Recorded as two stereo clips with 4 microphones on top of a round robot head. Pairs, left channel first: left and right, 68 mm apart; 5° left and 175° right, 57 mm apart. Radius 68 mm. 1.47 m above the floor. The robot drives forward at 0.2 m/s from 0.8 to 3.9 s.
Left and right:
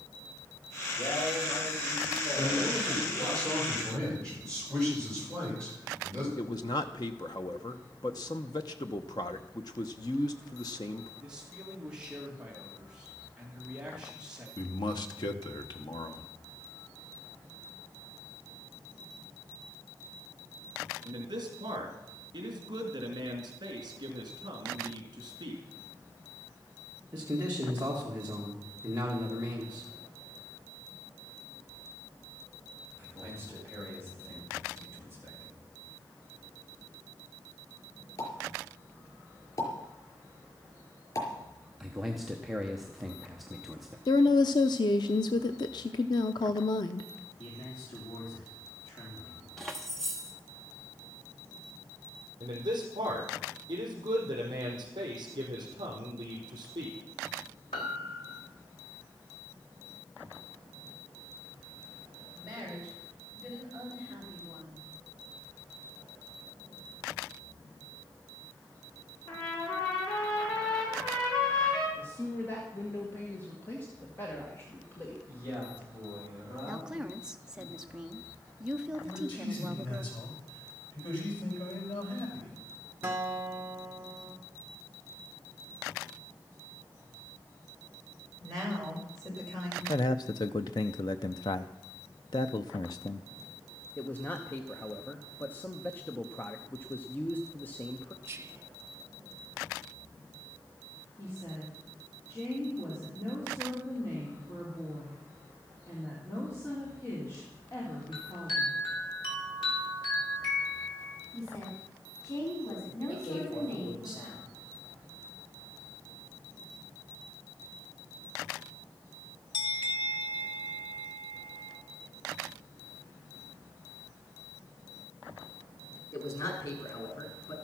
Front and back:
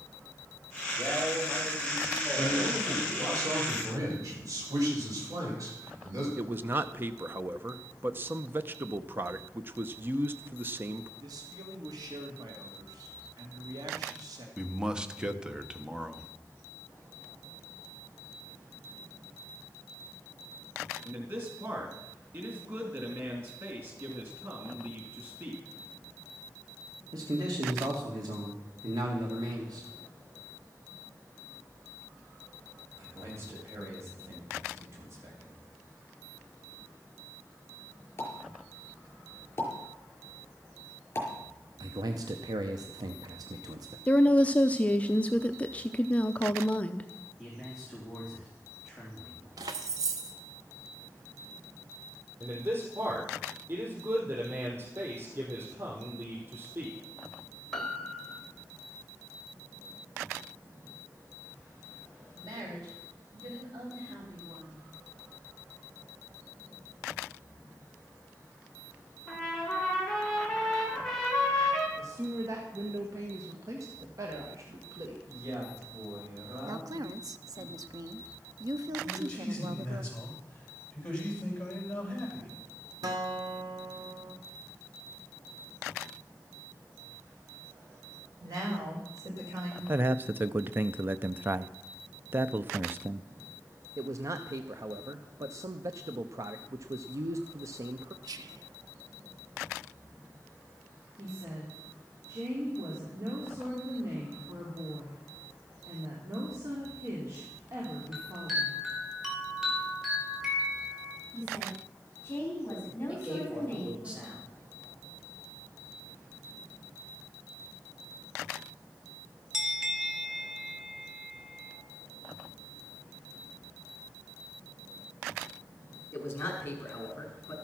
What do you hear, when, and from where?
1.0 s a man speaking: 105° left, 3.5 m; by 3.4 s 110° left, 4 m
2.4 s a man speaking: 165° left, 6.5 m
6.4 s a man speaking: 135° left, 0.8 m
11.2 s a man speaking: 170° right, 2.5 m
14.6 s a man speaking: 110° left, 1.4 m
21.1 s a man speaking: 120° right, 3.5 m
27.1 s a man speaking: 160° right, 2 m
33.0 s a man speaking: 150° left, 9 m
38.2 s a pop: 55° left, 5.5 m
41.8 s a man speaking: straight behind, 0.9 m
44.1 s a woman speaking: 70° left, 0.6 m
47.4 s a man speaking: 100° left, 4 m
49.6 s keys jangling: 175° left, 0.9 m
52.4 s a man speaking: 120° right, 4.5 m
57.7 s a piano: 90° left, 1.9 m
62.4 s a woman speaking: 170° right, 6.5 m
69.3 s a trumpet: 90° left, 7 m
72.0 s a woman speaking: 155° left, 1.9 m
75.3 s a man speaking: 145° left, 7.5 m
76.6 s a woman speaking: 170° right, 1.0 m
79.0 s a man speaking: 75° left, 6.5 m
83.0 s a guitar: 155° right, 1.6 m
88.4 s a woman speaking: 175° left, 6.5 m
89.9 s a man speaking: 130° left, 0.5 m
94.0 s a man speaking: 155° left, 0.8 m
98.2 s whispering: 150° right, 0.7 m
101.2 s a woman speaking: 150° left, 4 m
108.1 s a chime: 100° left, 4.5 m
111.3 s a woman speaking: 60° left, 4 m
113.1 s a man speaking: 120° left, 7 m
119.5 s a bell: 105° left, 1.6 m
126.1 s a man speaking: 60° left, 5 m